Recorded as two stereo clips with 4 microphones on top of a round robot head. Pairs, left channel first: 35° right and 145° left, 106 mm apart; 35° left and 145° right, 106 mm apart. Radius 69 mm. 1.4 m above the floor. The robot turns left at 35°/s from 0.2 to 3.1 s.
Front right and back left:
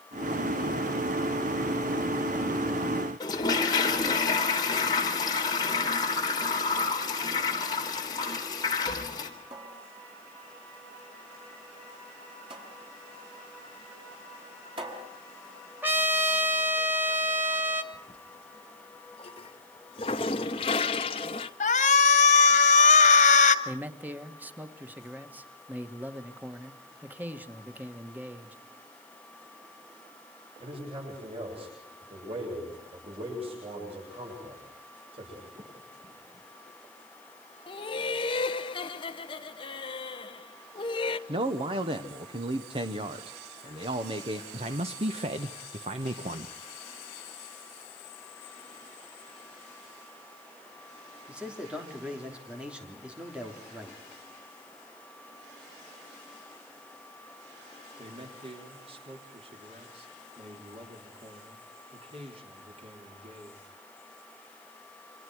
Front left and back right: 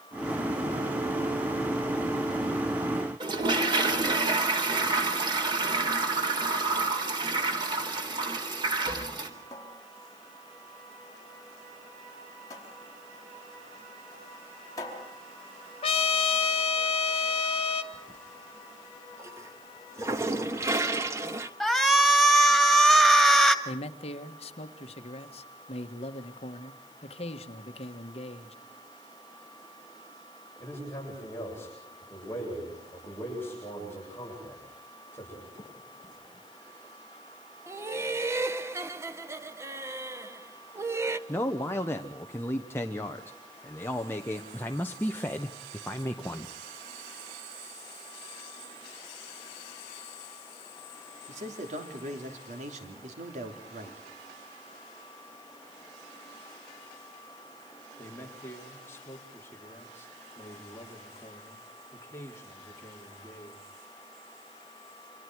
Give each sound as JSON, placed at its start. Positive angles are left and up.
{"t": 3.2, "sound": "a toilet flushing", "azimuth_deg": -95, "distance_m": 3.0}
{"t": 9.5, "sound": "a cupboard door", "azimuth_deg": 95, "distance_m": 4.5}
{"t": 15.8, "sound": "a trumpet", "azimuth_deg": 70, "distance_m": 1.8}
{"t": 17.9, "sound": "a toilet flushing", "azimuth_deg": -80, "distance_m": 1.0}
{"t": 21.6, "sound": "a shout", "azimuth_deg": -55, "distance_m": 2.5}
{"t": 23.6, "sound": "a man speaking", "azimuth_deg": 70, "distance_m": 1.5}
{"t": 30.6, "sound": "a man speaking", "azimuth_deg": 105, "distance_m": 8.0}
{"t": 35.6, "sound": "a finger snap", "azimuth_deg": 90, "distance_m": 9.5}
{"t": 37.7, "sound": "laughter", "azimuth_deg": -80, "distance_m": 1.2}
{"t": 41.3, "sound": "a man speaking", "azimuth_deg": 105, "distance_m": 1.1}
{"t": 44.5, "sound": "a man speaking", "azimuth_deg": 110, "distance_m": 0.8}
{"t": 51.3, "sound": "a man speaking", "azimuth_deg": -135, "distance_m": 3.0}
{"t": 58.0, "sound": "a man speaking", "azimuth_deg": 105, "distance_m": 3.0}